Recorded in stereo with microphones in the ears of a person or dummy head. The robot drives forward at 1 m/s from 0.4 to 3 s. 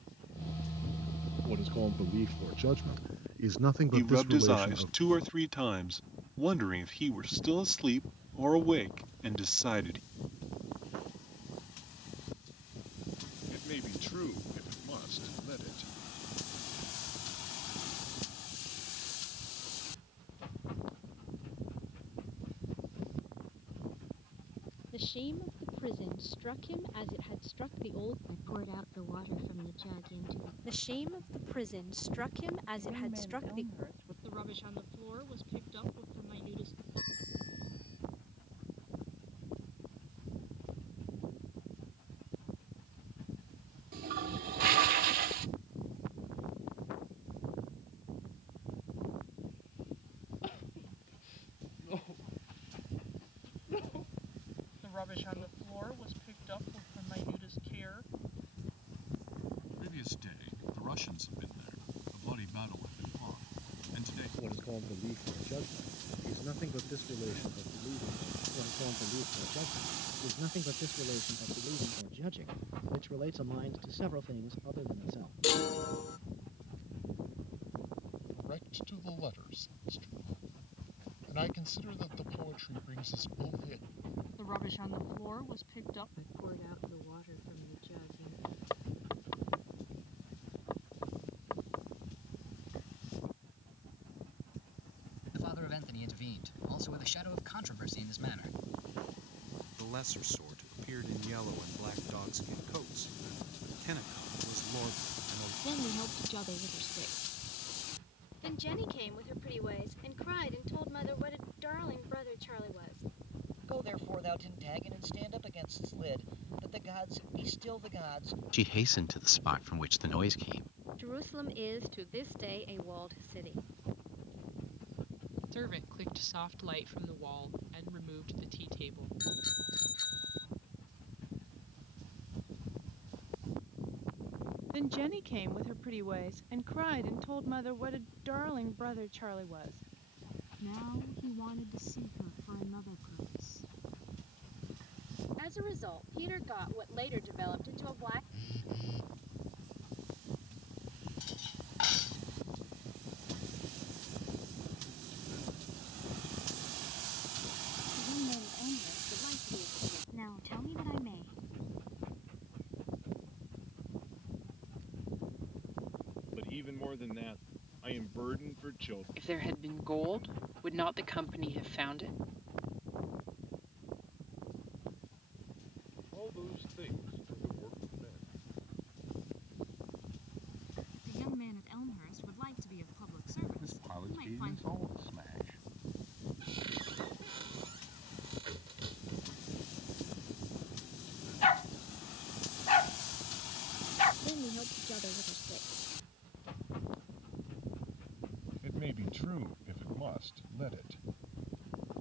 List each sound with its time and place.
1.4 s a man speaking: 30° right (ahead or behind); by 4.9 s 80° right
3.9 s a man speaking: 5° right (ahead or behind)
13.5 s a man speaking: 70° left (ahead or behind)
24.9 s a woman speaking: 25° left (ahead or behind)
28.3 s a woman speaking: 25° left (ahead or behind)
30.6 s a woman speaking: centre (ahead or behind)
32.6 s a woman speaking: 10° right (ahead or behind)
34.2 s a woman speaking: 30° right (ahead or behind)
37.0 s a bell: 30° left (ahead or behind)
43.9 s a toilet flushing: 45° right (ahead or behind)
50.4 s crying: 25° left (ahead or behind)
54.8 s a woman speaking: 10° left (ahead or behind)
59.8 s a man speaking: 85° left
64.4 s a man speaking: 10° left (ahead or behind)
68.5 s a man speaking: 45° right (ahead or behind)
75.4 s a chime: 25° left (ahead or behind)
78.4 s a man speaking: 40° left (ahead or behind)
84.4 s a woman speaking: 20° left (ahead or behind)
86.2 s a woman speaking: 80° left
88.4 s knocking: 20° left (ahead or behind)
95.3 s a man speaking: 80° left
99.8 s a man speaking: 70° right (ahead or behind)
105.6 s a woman speaking: 30° left (ahead or behind)
108.4 s a woman speaking: 60° left (ahead or behind)
113.7 s a man speaking: 35° right (ahead or behind)
118.5 s a man speaking: 75° left (ahead or behind)
121.0 s a woman speaking: 10° right (ahead or behind)
125.5 s a woman speaking: 65° right (ahead or behind)
129.2 s a bicycle bell: 25° left (ahead or behind)
134.7 s a woman speaking: 30° right (ahead or behind)
140.6 s a woman speaking: 60° left (ahead or behind)
145.4 s a woman speaking: 20° right (ahead or behind)
148.3 s a phone buzzing: 70° left (ahead or behind)
151.2 s cutlery clinking: 70° left (ahead or behind)
157.9 s a woman speaking: 35° left (ahead or behind)
160.1 s a woman speaking: 10° left (ahead or behind)
166.4 s a man speaking: 5° left (ahead or behind)
169.2 s a woman speaking: 5° right (ahead or behind)
176.1 s a man speaking: 10° left (ahead or behind)
180.9 s a woman speaking: 60° left (ahead or behind)
183.6 s a man speaking: 5° right (ahead or behind)
186.4 s a cupboard door: 25° right (ahead or behind)
191.4 s a dog barking: 35° left (ahead or behind)
194.2 s a woman speaking: 25° left (ahead or behind)
198.6 s a man speaking: 35° right (ahead or behind)